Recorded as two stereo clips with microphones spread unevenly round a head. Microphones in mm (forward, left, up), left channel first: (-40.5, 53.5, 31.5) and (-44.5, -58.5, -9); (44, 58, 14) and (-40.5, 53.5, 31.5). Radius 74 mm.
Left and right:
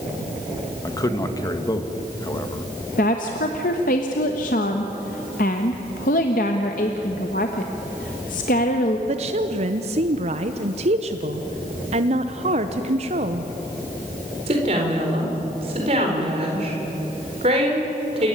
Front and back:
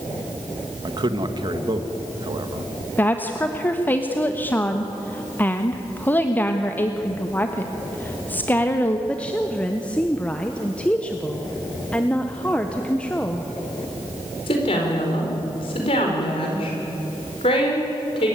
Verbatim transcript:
I could not carry both, however. Dad scrubbed her face till it shone, and, pulling down her apron to wipe it, scattered a... The children seem bright and teachable, and not hard to control. Sit down, Ella. Sit down, Madge. Pray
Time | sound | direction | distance
0.8 | a man speaking | 150° left | 1.9 m
3.0 | a woman speaking | 75° left | 1.3 m
9.1 | a woman speaking | 75° right | 0.8 m
14.5 | a woman speaking | 40° right | 4 m